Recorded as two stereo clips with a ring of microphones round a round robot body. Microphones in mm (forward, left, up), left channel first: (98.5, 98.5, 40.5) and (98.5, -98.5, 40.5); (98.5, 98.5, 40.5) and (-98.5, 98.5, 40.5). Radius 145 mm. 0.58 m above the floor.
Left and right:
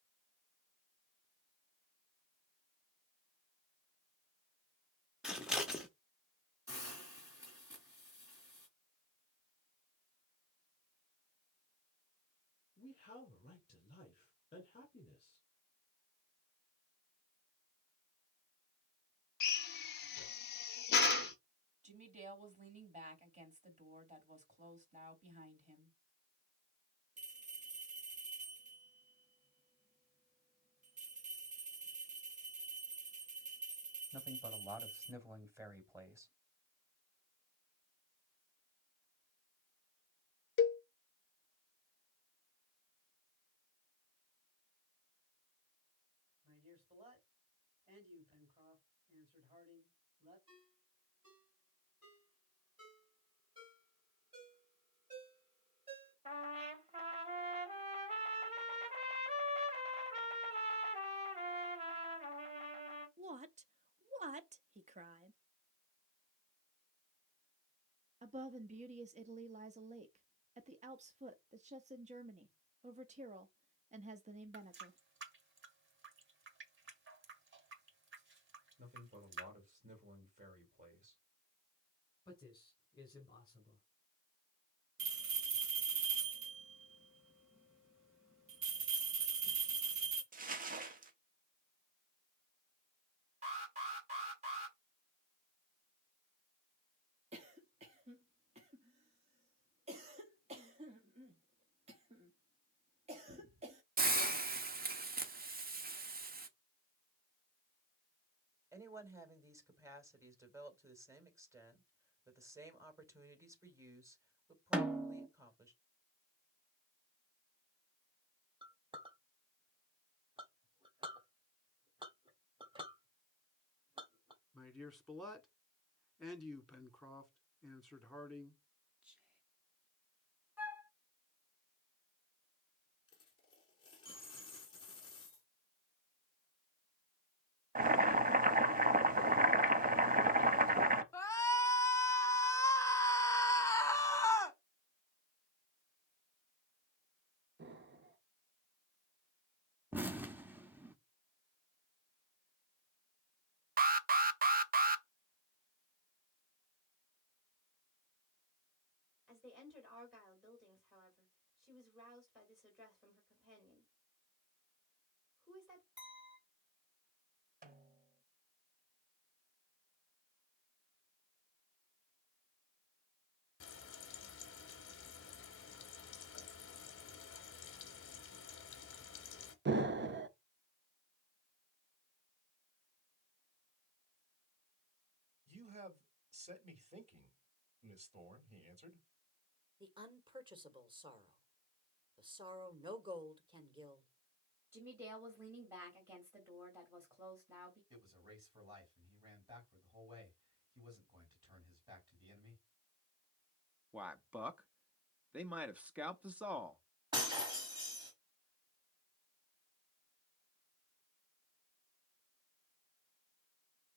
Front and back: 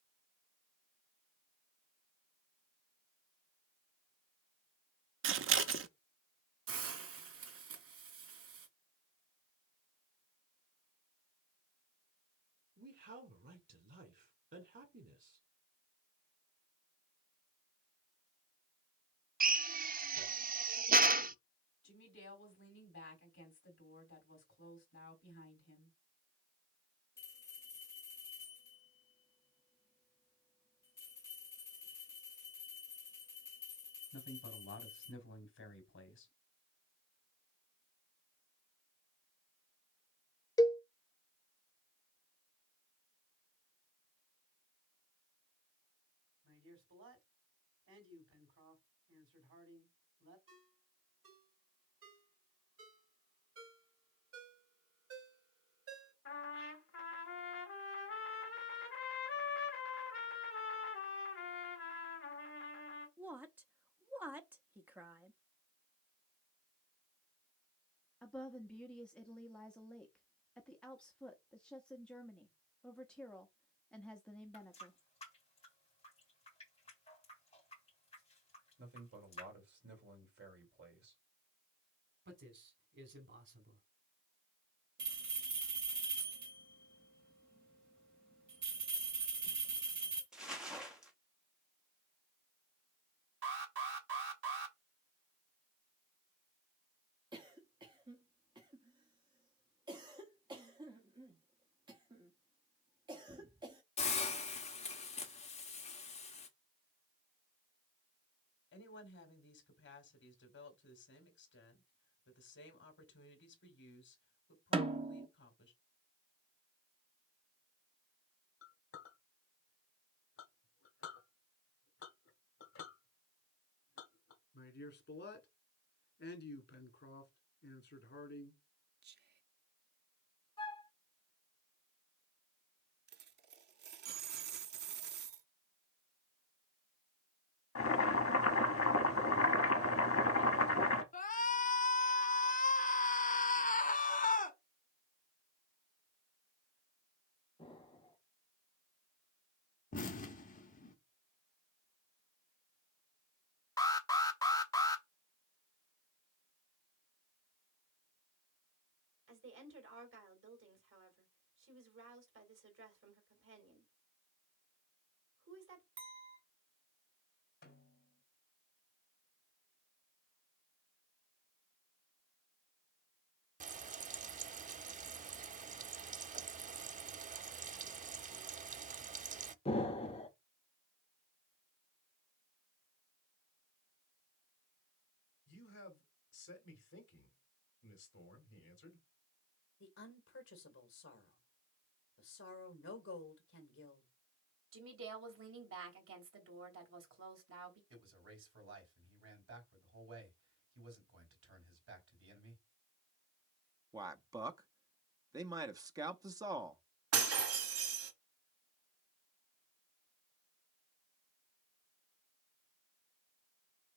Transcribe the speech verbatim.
We have a right to life and happiness. Jimmie Dale was leaning back against the door that was closed now behind him. Nothing but a lot of sniveling fairy plays. My dear Spilett, and you, Pencroft, answered Harding. Let... What? What? He cried. Above in beauteous Italy lies a lake, at the Alps' foot that shuts in Germany, over Tyrol, and has the name Benefer. Nothing but a lot of sniveling fairy plays. But this is impossible. Anyone having these capacities developed to the same extent, with the same opportunities for use, would probably accomplish. My dear Spilett, and you, Pencroft, answered Harding. As they entered Argyle Buildings, however, she was roused by this address from her companion. Who is that? You have set me thinking, Miss Thorne, he answered. The unpurchasable sorrow. The sorrow no gold can gild. Jimmie Dale was leaning back against the door that was closed now. Be- it was a race for life, and he ran backward the whole way. He wasn't going to turn his back to the enemy. Why, Buck, they might have scalped us all.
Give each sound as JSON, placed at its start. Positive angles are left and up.
{"t": 5.2, "sound": "scissors", "azimuth_deg": -175, "distance_m": 0.6}
{"t": 6.7, "sound": "a hiss", "azimuth_deg": -170, "distance_m": 2.5}
{"t": 12.8, "sound": "a man speaking", "azimuth_deg": 155, "distance_m": 2.5}
{"t": 19.4, "sound": "a drill", "azimuth_deg": 130, "distance_m": 0.6}
{"t": 21.8, "sound": "a woman speaking", "azimuth_deg": -35, "distance_m": 3.0}
{"t": 27.2, "sound": "a bell", "azimuth_deg": -70, "distance_m": 1.2}
{"t": 34.1, "sound": "a man speaking", "azimuth_deg": -15, "distance_m": 3.0}
{"t": 40.6, "sound": "a cowbell", "azimuth_deg": 75, "distance_m": 0.5}
{"t": 46.4, "sound": "a man speaking", "azimuth_deg": -165, "distance_m": 3.5}
{"t": 50.5, "sound": "a ringtone", "azimuth_deg": -160, "distance_m": 3.5}
{"t": 56.2, "sound": "a trumpet", "azimuth_deg": -35, "distance_m": 2.5}
{"t": 63.2, "sound": "a woman speaking", "azimuth_deg": -105, "distance_m": 0.8}
{"t": 68.2, "sound": "a woman speaking", "azimuth_deg": -80, "distance_m": 0.8}
{"t": 74.5, "sound": "a running tap", "azimuth_deg": -70, "distance_m": 2.0}
{"t": 78.8, "sound": "a man speaking", "azimuth_deg": -145, "distance_m": 2.5}
{"t": 82.2, "sound": "a man speaking", "azimuth_deg": 160, "distance_m": 3.0}
{"t": 85.0, "sound": "a bell", "azimuth_deg": -125, "distance_m": 1.4}
{"t": 90.3, "sound": "crumpling", "azimuth_deg": -95, "distance_m": 1.3}
{"t": 93.4, "sound": "an alarm", "azimuth_deg": -150, "distance_m": 2.5}
{"t": 97.3, "sound": "a cough", "azimuth_deg": -125, "distance_m": 1.2}
{"t": 104.0, "sound": "a hiss", "azimuth_deg": -55, "distance_m": 1.4}
{"t": 108.7, "sound": "a woman speaking", "azimuth_deg": -15, "distance_m": 3.0}
{"t": 114.7, "sound": "a snare drum", "azimuth_deg": -165, "distance_m": 1.1}
{"t": 118.6, "sound": "a clink", "azimuth_deg": -25, "distance_m": 1.8}
{"t": 124.5, "sound": "a man speaking", "azimuth_deg": 0, "distance_m": 2.0}
{"t": 129.0, "sound": "whispering", "azimuth_deg": -175, "distance_m": 0.9}
{"t": 130.6, "sound": "a flute", "azimuth_deg": -20, "distance_m": 1.2}
{"t": 133.1, "sound": "a dropped coin", "azimuth_deg": 160, "distance_m": 0.7}
{"t": 137.8, "sound": "boiling", "azimuth_deg": -45, "distance_m": 0.8}
{"t": 141.1, "sound": "a shout", "azimuth_deg": 20, "distance_m": 1.4}
{"t": 147.6, "sound": "an explosion", "azimuth_deg": -70, "distance_m": 1.2}
{"t": 149.9, "sound": "an explosion", "azimuth_deg": -15, "distance_m": 1.0}
{"t": 153.8, "sound": "an alarm", "azimuth_deg": -70, "distance_m": 0.6}
{"t": 159.3, "sound": "a woman speaking", "azimuth_deg": 180, "distance_m": 3.0}
{"t": 166.0, "sound": "a clink", "azimuth_deg": -165, "distance_m": 3.0}
{"t": 167.6, "sound": "a snare drum", "azimuth_deg": -45, "distance_m": 3.5}
{"t": 173.6, "sound": "frying", "azimuth_deg": 130, "distance_m": 0.6}
{"t": 179.7, "sound": "an explosion", "azimuth_deg": -65, "distance_m": 0.9}
{"t": 185.5, "sound": "a man speaking", "azimuth_deg": -35, "distance_m": 3.0}
{"t": 189.8, "sound": "a woman speaking", "azimuth_deg": -25, "distance_m": 2.5}
{"t": 194.7, "sound": "a woman speaking", "azimuth_deg": -170, "distance_m": 2.5}
{"t": 197.9, "sound": "a man speaking", "azimuth_deg": -165, "distance_m": 3.5}
{"t": 203.9, "sound": "a man speaking", "azimuth_deg": -160, "distance_m": 0.6}
{"t": 207.1, "sound": "breaking glass", "azimuth_deg": -165, "distance_m": 1.1}